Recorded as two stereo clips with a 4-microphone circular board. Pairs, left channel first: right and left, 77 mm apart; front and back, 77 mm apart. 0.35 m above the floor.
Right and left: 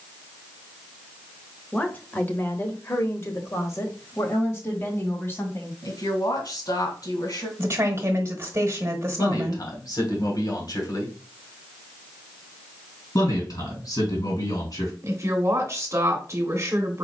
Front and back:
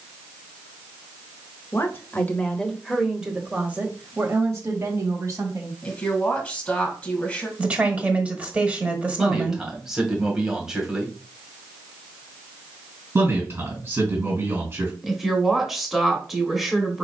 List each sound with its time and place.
1.7 s a woman speaking: 35° right, 1.1 m; by 5.7 s 145° right, 2 m
5.8 s a woman speaking: 75° right, 1.7 m
7.6 s a woman speaking: 120° left, 1.2 m
9.2 s a man speaking: 100° right, 1.7 m
13.2 s a man speaking: 120° right, 3.5 m
15.0 s a woman speaking: 95° left, 1.3 m